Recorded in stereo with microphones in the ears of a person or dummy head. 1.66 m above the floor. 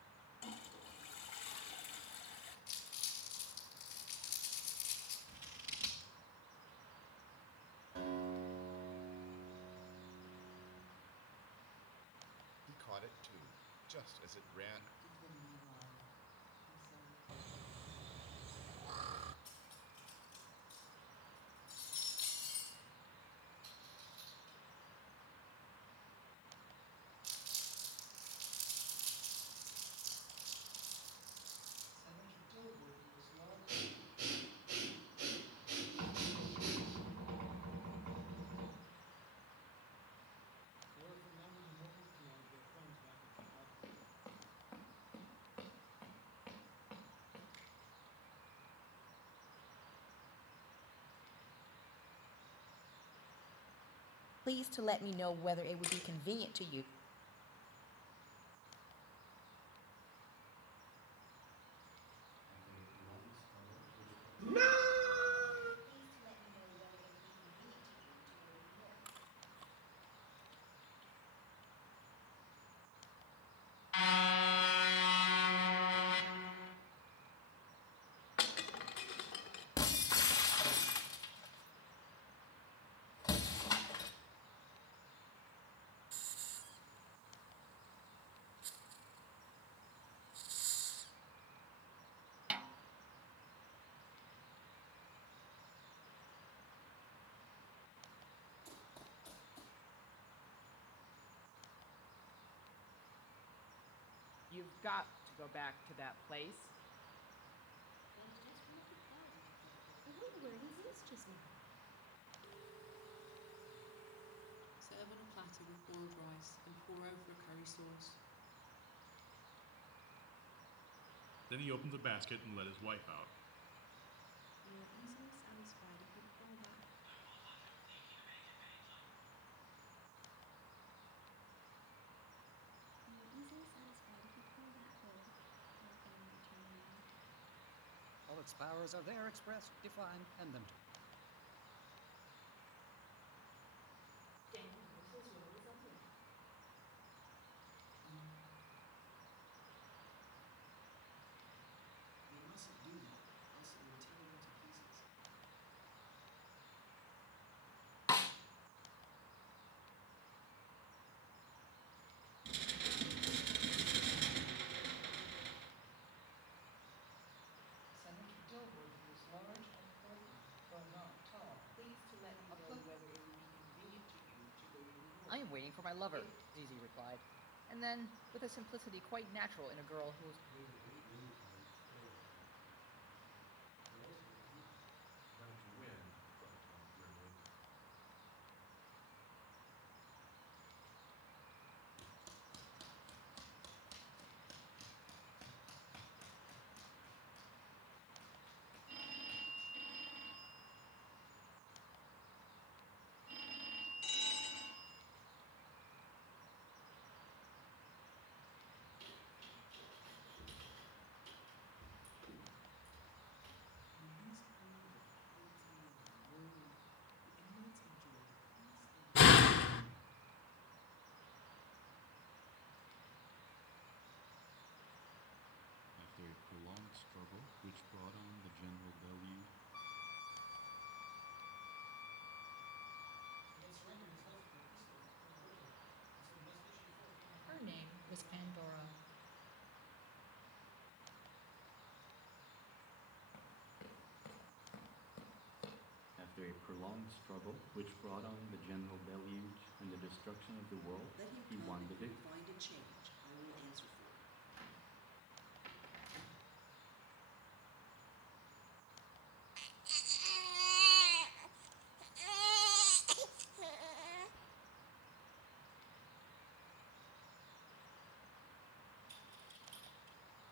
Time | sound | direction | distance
0.4 | a toilet flushing | 40° left (ahead or behind) | 1.2 m
2.7 | crumpling | 50° left (ahead or behind) | 3.5 m
5.3 | scissors | 15° right (ahead or behind) | 2 m
8.0 | a guitar | 55° right (ahead or behind) | 9.5 m
12.7 | a man speaking | 70° right (ahead or behind) | 1.1 m
15.0 | a woman speaking | 15° left (ahead or behind) | 3.5 m
17.3 | laughter | 35° right (ahead or behind) | 0.7 m
19.4 | cutlery clinking | 20° left (ahead or behind) | 8.5 m
23.6 | a dropped coin | 65° right (ahead or behind) | 9 m
27.2 | crumpling | 60° right (ahead or behind) | 4 m
31.9 | a woman speaking | 55° right (ahead or behind) | 8.5 m
33.7 | breathing | 75° right (ahead or behind) | 9 m
36.0 | knocking | 60° right (ahead or behind) | 9.5 m
41.0 | a man speaking | 10° right (ahead or behind) | 3.5 m
43.4 | running footsteps | 25° left (ahead or behind) | 3 m
47.5 | a finger snap | 85° right | 5.5 m
54.5 | a woman speaking | 20° left (ahead or behind) | 0.6 m
55.8 | a camera shutter | 45° left (ahead or behind) | 1.7 m
62.5 | a man speaking | 50° right (ahead or behind) | 9 m
64.4 | a scream | 75° right (ahead or behind) | 2 m
65.9 | a woman speaking | 55° right (ahead or behind) | 8.5 m
69.0 | chewing | 15° right (ahead or behind) | 1.1 m
73.9 | a car horn | 65° left (ahead or behind) | 2.5 m
78.4 | breaking glass | 50° left (ahead or behind) | 1.1 m
79.8 | breaking glass | 25° left (ahead or behind) | 1.2 m
86.1 | a hiss | 55° right (ahead or behind) | 1.4 m
92.5 | a snare drum | 10° right (ahead or behind) | 0.5 m
98.7 | running footsteps | 25° right (ahead or behind) | 2 m
104.5 | a woman speaking | 10° left (ahead or behind) | 0.5 m
108.1 | a woman speaking | 90° left | 4.5 m
110.1 | a woman speaking | 50° right (ahead or behind) | 1.8 m
112.4 | a phone ringing | 40° left (ahead or behind) | 1.8 m
114.8 | a woman speaking | 60° left (ahead or behind) | 1.5 m
121.5 | a man speaking | 50° right (ahead or behind) | 1.2 m
124.6 | a woman speaking | 55° left (ahead or behind) | 2.0 m
127.0 | whispering | 30° right (ahead or behind) | 8 m
133.1 | a woman speaking | 70° right (ahead or behind) | 3 m
138.3 | a man speaking | 75° right (ahead or behind) | 0.6 m
144.5 | a woman speaking | 5° right (ahead or behind) | 6.5 m
148.0 | a piano | 75° left (ahead or behind) | 3 m
152.3 | a man speaking | 85° right | 4.5 m
158.1 | a snare drum | 15° left (ahead or behind) | 0.7 m
162.4 | dishes clattering | 60° right (ahead or behind) | 1.8 m
167.9 | a woman speaking | 15° right (ahead or behind) | 7 m
171.8 | a woman speaking | 10° right (ahead or behind) | 4.5 m
175.3 | a man speaking | 15° right (ahead or behind) | 0.6 m
180.5 | a man speaking | 75° right (ahead or behind) | 9 m
185.3 | a man speaking | 5° left (ahead or behind) | 5.5 m
192.0 | footsteps | 25° right (ahead or behind) | 2.0 m
198.9 | a phone ringing | 40° right (ahead or behind) | 1.5 m
204.0 | a bell | 20° left (ahead or behind) | 1.1 m
208.8 | a squeak | 55° right (ahead or behind) | 9.5 m
213.9 | a woman speaking | 45° left (ahead or behind) | 3 m
219.2 | a door slam | 55° left (ahead or behind) | 0.8 m
226.0 | a man speaking | 55° right (ahead or behind) | 1.1 m
229.7 | a trumpet | 10° left (ahead or behind) | 7 m
233.5 | a man speaking | 50° right (ahead or behind) | 9 m
237.5 | a woman speaking | 80° right | 2.0 m
243.3 | running footsteps | 60° left (ahead or behind) | 4 m
246.2 | a man speaking | 10° right (ahead or behind) | 1.5 m
251.2 | a woman speaking | 75° right (ahead or behind) | 3.5 m
254.5 | a cupboard door | 40° right (ahead or behind) | 3 m
259.6 | a baby crying | 30° right (ahead or behind) | 0.5 m
264.3 | whispering | 35° left (ahead or behind) | 0.9 m
269.1 | a dropped coin | 40° right (ahead or behind) | 2.5 m